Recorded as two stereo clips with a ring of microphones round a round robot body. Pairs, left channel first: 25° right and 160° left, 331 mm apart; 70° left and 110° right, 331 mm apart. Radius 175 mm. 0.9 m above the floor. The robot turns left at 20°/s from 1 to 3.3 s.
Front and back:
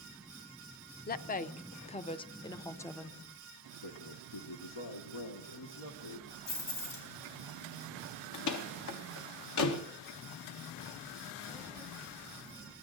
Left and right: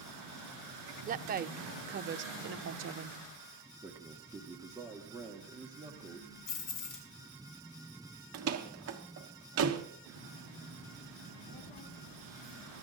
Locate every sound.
1.1 s a woman speaking: 65° right, 0.6 m; by 3.2 s 105° right, 0.6 m
3.8 s a man speaking: 30° right, 1.5 m
6.5 s keys jangling: 35° left, 5.5 m
8.3 s a door slam: 65° right, 1.1 m
11.2 s a child speaking: 80° left, 1.6 m